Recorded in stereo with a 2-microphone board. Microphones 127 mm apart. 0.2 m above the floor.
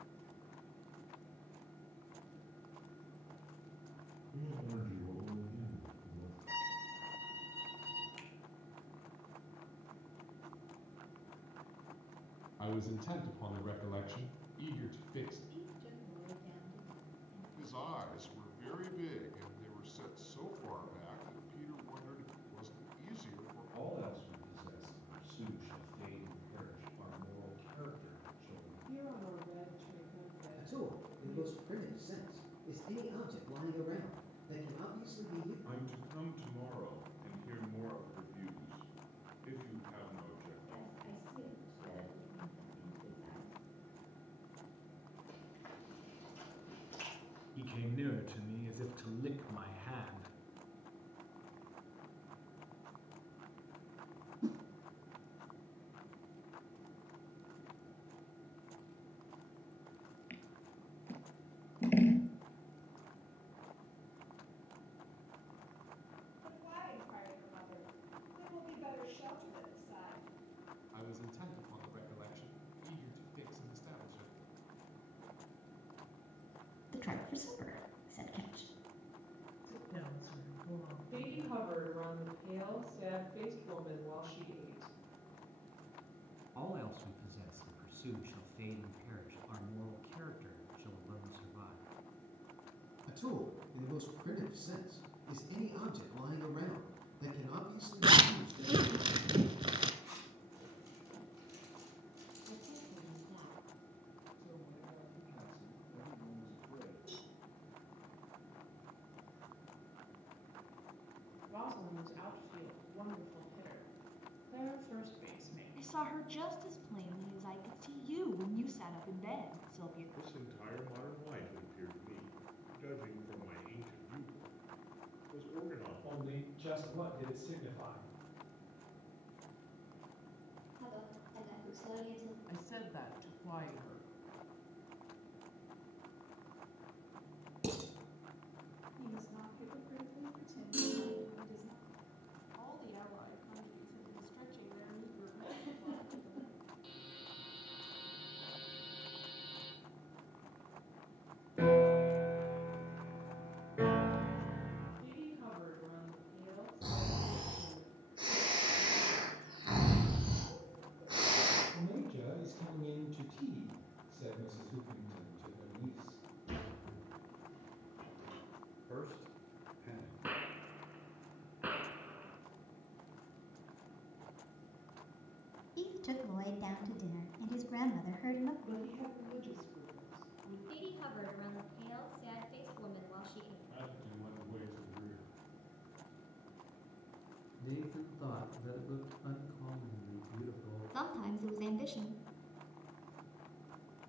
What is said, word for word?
I was intent upon the recollection, eager to fix it. His eyes were very big, and they were set so far back that Peter wondered if it wasn't easier for all else we possess in pursuit shall fade and perish, our moral character, children. Here on our red tree benefit. A tool, in the most primitive sense, is any object lying around that can obviously be you. I'm to come tomorrow and hear more of your views, if you have no objection. Yes, I see it, said, looking into his eyes. He came nearer to me as if to lick my hand. I was intent upon the recollection, eager to fix and establish it. The trout for supper, said Ketch. Sit down, sir. Go on. Katie hovered around the pale, sad-faced woman while she ate. All else we possess and pursue shall fade and perish. Our moral character shall alone survive. A tool, in the most primitive sense, is any object lying around that can obviously be used. Rosalind was outfield, wonderful hitter. Clara first baseman. I saw her just as plainly as I could see you when you sat up in bed, Sylvia. This entire modern life, it appeared to me, judging from my ancient viewpoint, was organized. Only just what did it signify? I said that to quiet her. He must not hypocritically pretend to know what he does not. All the allied countries have been stretching their meager grain supply to the limit. Katie hovered around the pale, The Major is coming in to tea, said Missus Hoopington to her niece. First, panic. Keith took Lloyd down to dinner, and his grandmother heard him up. But he had religious scruples. Katie hovered around the pale, sad-faced woman while she ate. Atherton led the way to the rear. Nathan thought that it looked uncommonly beautiful. Sometimes it was ambition.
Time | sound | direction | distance
4.3 | a man speaking | 65° right (ahead or behind) | 3 m
6.5 | a violin | 20° right (ahead or behind) | 1.2 m
8.2 | a finger snap | centre (ahead or behind) | 1.7 m
12.6 | a man speaking | 35° left (ahead or behind) | 1.4 m
15.5 | a woman speaking | 20° right (ahead or behind) | 5.5 m
17.6 | a man speaking | 5° left (ahead or behind) | 1.5 m
23.7 | a man speaking | 75° right (ahead or behind) | 6 m
28.9 | a woman speaking | 70° right (ahead or behind) | 6 m
30.6 | a man speaking | 35° right (ahead or behind) | 2.5 m
35.6 | a man speaking | 20° right (ahead or behind) | 3 m
40.7 | a woman speaking | centre (ahead or behind) | 3.5 m
45.3 | chewing | 15° left (ahead or behind) | 5.5 m
47.6 | a man speaking | 10° right (ahead or behind) | 1.8 m
54.4 | a whoosh | 30° right (ahead or behind) | 0.6 m
60.3 | scissors | 20° left (ahead or behind) | 0.6 m
66.4 | a woman speaking | 50° right (ahead or behind) | 4 m
70.9 | a man speaking | 25° right (ahead or behind) | 2.0 m
76.9 | a woman speaking | 15° left (ahead or behind) | 1.2 m
79.7 | a woman speaking | 15° left (ahead or behind) | 3 m
81.1 | a woman speaking | 30° right (ahead or behind) | 5.5 m
86.5 | a man speaking | 20° right (ahead or behind) | 1.5 m
93.1 | a man speaking | 40° right (ahead or behind) | 2 m
98.0 | a zipper | 45° right (ahead or behind) | 0.6 m
100.0 | a zipper | 25° right (ahead or behind) | 6 m
102.5 | a woman speaking | 45° right (ahead or behind) | 3 m
104.4 | a man speaking | 5° left (ahead or behind) | 5.5 m
107.1 | a cowbell | 50° right (ahead or behind) | 6.5 m
111.5 | a woman speaking | 20° right (ahead or behind) | 3.5 m
115.8 | a woman speaking | 5° left (ahead or behind) | 1.5 m
120.2 | a man speaking | 5° left (ahead or behind) | 3 m
126.0 | a man speaking | 55° right (ahead or behind) | 6 m
130.8 | a woman speaking | 70° right (ahead or behind) | 7 m
132.5 | a woman speaking | 25° left (ahead or behind) | 1.0 m
137.6 | dishes clattering | 60° right (ahead or behind) | 2.5 m
139.0 | a woman speaking | 25° right (ahead or behind) | 4 m
140.7 | a clunk | 15° right (ahead or behind) | 1.3 m
142.6 | a woman speaking | 40° left (ahead or behind) | 1.5 m
145.4 | a giggle | 40° right (ahead or behind) | 6.5 m
146.8 | a buzzer | centre (ahead or behind) | 2.5 m
151.6 | a piano | 15° right (ahead or behind) | 2.5 m
155.0 | a woman speaking | 55° right (ahead or behind) | 2.0 m
156.8 | snoring | 40° right (ahead or behind) | 2.5 m
161.7 | a man speaking | 60° right (ahead or behind) | 4 m
166.5 | a sliding door | 65° right (ahead or behind) | 5.5 m
168.9 | a man speaking | 20° right (ahead or behind) | 3.5 m
170.2 | a gunshot | 15° right (ahead or behind) | 0.9 m
175.8 | a woman speaking | 30° left (ahead or behind) | 1.1 m
178.6 | a woman speaking | 65° right (ahead or behind) | 4.5 m
180.7 | a woman speaking | 45° left (ahead or behind) | 1.9 m
183.7 | a man speaking | 75° right (ahead or behind) | 7 m
187.6 | a man speaking | 35° left (ahead or behind) | 2.0 m
190.9 | a woman speaking | centre (ahead or behind) | 1.6 m